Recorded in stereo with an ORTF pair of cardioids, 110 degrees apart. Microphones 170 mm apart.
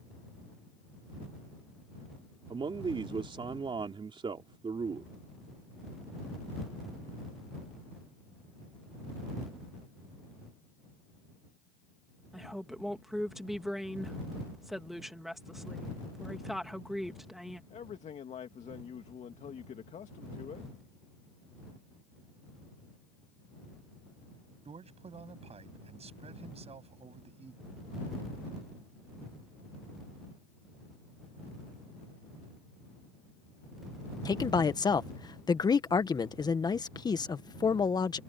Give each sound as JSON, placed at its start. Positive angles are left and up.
{"t": 2.5, "sound": "a man speaking", "azimuth_deg": -30}
{"t": 12.3, "sound": "a woman speaking", "azimuth_deg": 0}
{"t": 17.7, "sound": "a man speaking", "azimuth_deg": 45}
{"t": 24.6, "sound": "a man speaking", "azimuth_deg": -40}
{"t": 34.2, "sound": "a man speaking", "azimuth_deg": 25}